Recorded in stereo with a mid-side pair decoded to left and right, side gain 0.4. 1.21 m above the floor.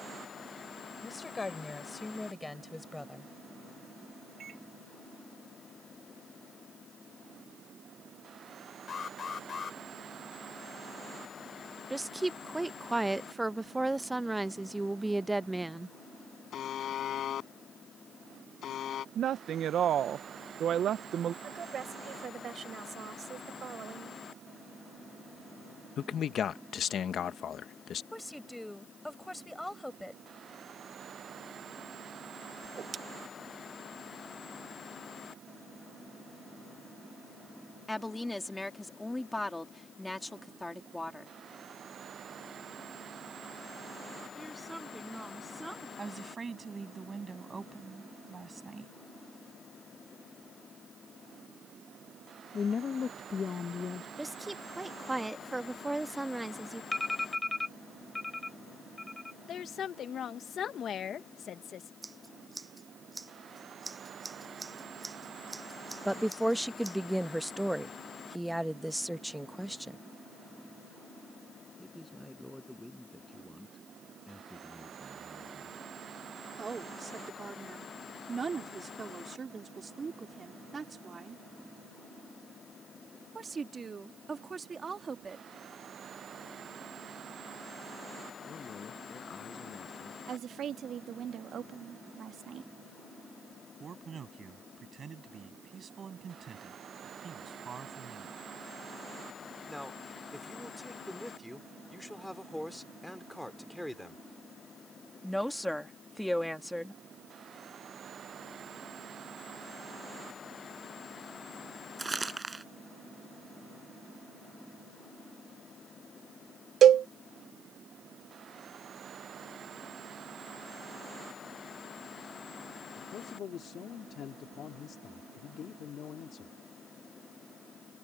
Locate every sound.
1.0 s a woman speaking: 35° left; by 3.3 s 10° left
4.4 s a microwave: 50° right
8.9 s an alarm: 55° left
11.9 s a woman speaking: 10° right
16.5 s a buzzer: 70° left
19.1 s a woman speaking: 65° right
21.4 s a woman speaking: 55° right
26.0 s a man speaking: 65° left
28.1 s a woman speaking: 10° left
32.6 s a whoosh: 45° right
37.9 s a woman speaking: 20° left
44.3 s a woman speaking: 5° right
46.0 s a woman speaking: 30° right
52.5 s a woman speaking: 55° left
54.2 s a woman speaking: 10° right
56.9 s an alarm: 20° left
59.5 s a woman speaking: 65° left
62.0 s scissors: 20° right
66.0 s a woman speaking: straight ahead
71.8 s a man speaking: 10° left
76.6 s a woman speaking: 35° right
83.3 s a woman speaking: 35° right
88.5 s a man speaking: 55° left
90.3 s a woman speaking: 65° right
93.8 s a man speaking: 45° right
99.7 s a man speaking: 10° left
105.2 s a woman speaking: 10° left
112.0 s crumpling: 25° right
116.8 s a cowbell: 60° right
123.0 s a man speaking: 70° left